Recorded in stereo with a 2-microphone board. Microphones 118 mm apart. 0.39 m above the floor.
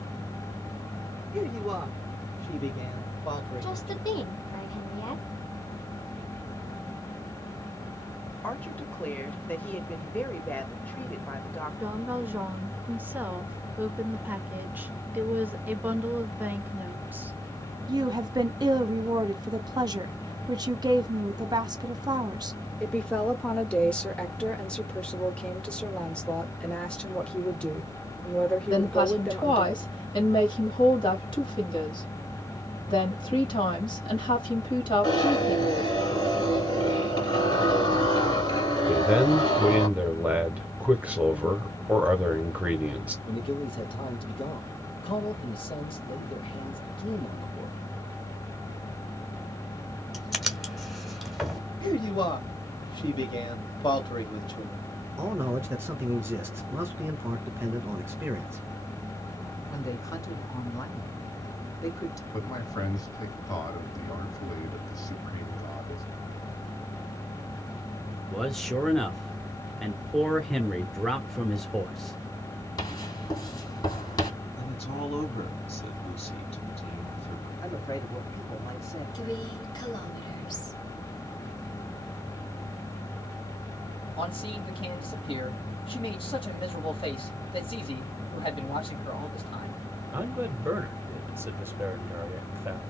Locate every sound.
1.3 s a man speaking: 10° right (ahead or behind), 1.1 m; by 4.2 s 55° left (ahead or behind), 1.9 m
3.6 s a woman speaking: 35° left (ahead or behind), 1.3 m
8.4 s a woman speaking: 15° left (ahead or behind), 1.2 m
11.8 s a woman speaking: 15° right (ahead or behind), 0.8 m
17.9 s a woman speaking: 35° right (ahead or behind), 0.9 m
22.8 s a woman speaking: 10° left (ahead or behind), 1.3 m
28.7 s a woman speaking: 40° left (ahead or behind), 1.9 m
35.0 s a zipper: 40° left (ahead or behind), 2 m
38.9 s a man speaking: 10° right (ahead or behind), 1.1 m
43.2 s a man speaking: 50° left (ahead or behind), 1.4 m
50.1 s writing: centre (ahead or behind), 1.5 m
51.8 s a man speaking: 40° left (ahead or behind), 1.4 m
55.2 s a man speaking: 20° right (ahead or behind), 1.6 m
59.7 s a woman speaking: 30° left (ahead or behind), 0.9 m
62.3 s a man speaking: 30° left (ahead or behind), 2 m
68.2 s a man speaking: 5° left (ahead or behind), 0.9 m
72.8 s writing: 35° left (ahead or behind), 2 m
74.6 s a man speaking: 55° left (ahead or behind), 2.5 m
77.6 s a man speaking: 30° left (ahead or behind), 2.5 m
79.1 s a woman speaking: 35° left (ahead or behind), 2.5 m
84.2 s a man speaking: 45° left (ahead or behind), 2.5 m
90.1 s a man speaking: 20° right (ahead or behind), 0.9 m